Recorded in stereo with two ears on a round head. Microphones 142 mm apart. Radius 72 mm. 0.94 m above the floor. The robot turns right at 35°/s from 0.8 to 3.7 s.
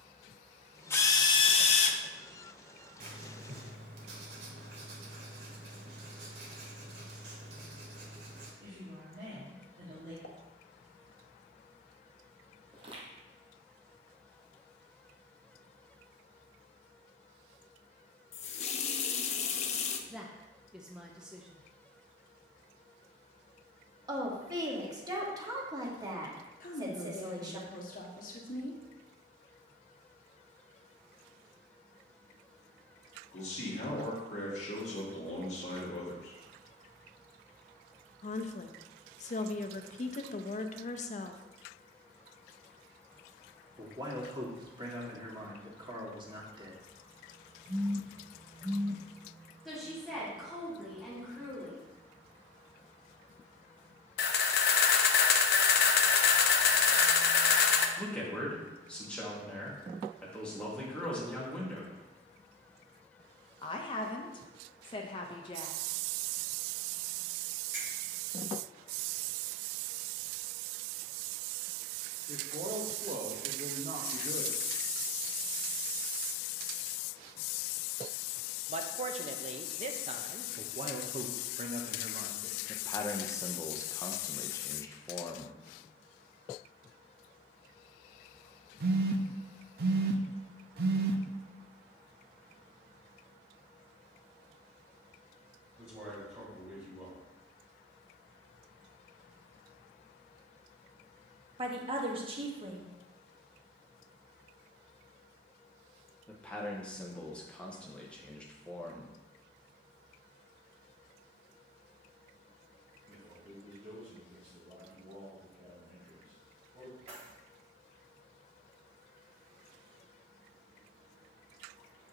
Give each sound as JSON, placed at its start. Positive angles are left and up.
{"t": 0.9, "sound": "a drill", "azimuth_deg": 15, "distance_m": 0.5}
{"t": 3.0, "sound": "writing", "side_deg": -60, "distance_m": 1.4}
{"t": 8.6, "sound": "a woman speaking", "side_deg": -50, "distance_m": 1.6}
{"t": 10.2, "sound": "a pop", "side_deg": 80, "distance_m": 0.7}
{"t": 12.7, "sound": "footsteps", "side_deg": -35, "distance_m": 1.9}
{"t": 18.3, "sound": "a running tap", "side_deg": 40, "distance_m": 0.5}
{"t": 20.1, "sound": "a woman speaking", "side_deg": -5, "distance_m": 0.6}
{"t": 24.1, "sound": "a woman speaking", "side_deg": -25, "distance_m": 1.3}
{"t": 26.6, "sound": "a woman speaking", "side_deg": 55, "distance_m": 1.1}
{"t": 33.3, "sound": "a man speaking", "side_deg": 45, "distance_m": 1.8}
{"t": 38.2, "sound": "a woman speaking", "side_deg": 45, "distance_m": 0.6}
{"t": 43.8, "sound": "a man speaking", "side_deg": -30, "distance_m": 1.7}
{"t": 47.7, "sound": "a phone buzzing", "side_deg": -15, "distance_m": 2.0}
{"t": 49.6, "sound": "a woman speaking", "side_deg": 0, "distance_m": 2.5}
{"t": 54.2, "sound": "a camera shutter", "side_deg": 70, "distance_m": 0.6}
{"t": 58.0, "sound": "a man speaking", "side_deg": 10, "distance_m": 1.6}
{"t": 63.6, "sound": "a woman speaking", "side_deg": 30, "distance_m": 0.6}
{"t": 67.7, "sound": "a finger snap", "side_deg": -20, "distance_m": 3.0}
{"t": 72.3, "sound": "a man speaking", "side_deg": -40, "distance_m": 1.0}
{"t": 78.7, "sound": "a man speaking", "side_deg": -40, "distance_m": 0.6}
{"t": 80.6, "sound": "a man speaking", "side_deg": -40, "distance_m": 0.7}
{"t": 82.7, "sound": "a man speaking", "side_deg": 20, "distance_m": 0.6}
{"t": 88.8, "sound": "a phone buzzing", "side_deg": -65, "distance_m": 0.6}
{"t": 95.8, "sound": "a man speaking", "side_deg": -10, "distance_m": 3.5}
{"t": 101.6, "sound": "a woman speaking", "side_deg": -35, "distance_m": 1.2}
{"t": 106.3, "sound": "a man speaking", "side_deg": 10, "distance_m": 0.9}
{"t": 113.1, "sound": "a man speaking", "side_deg": -40, "distance_m": 2.5}
{"t": 117.1, "sound": "keys jangling", "side_deg": -40, "distance_m": 1.3}